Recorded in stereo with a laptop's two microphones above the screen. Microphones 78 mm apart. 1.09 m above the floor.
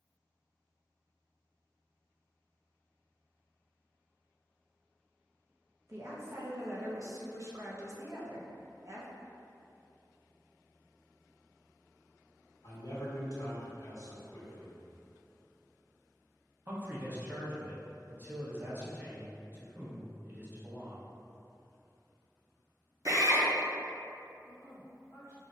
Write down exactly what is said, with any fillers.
The outside of the letter is superscribed as the other. F. I never knew time to pass so quickly. Humphrey has charge of it until it is ascertained to whom it is to belong.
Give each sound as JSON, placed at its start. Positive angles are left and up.
{"t": 5.9, "sound": "a woman speaking", "side_deg": -40, "distance_m": 1.1}
{"t": 12.6, "sound": "a man speaking", "side_deg": 50, "distance_m": 1.4}
{"t": 16.7, "sound": "a man speaking", "side_deg": -30, "distance_m": 0.8}
{"t": 23.1, "sound": "a drill", "side_deg": -45, "distance_m": 0.8}
{"t": 24.4, "sound": "a woman speaking", "side_deg": 30, "distance_m": 1.6}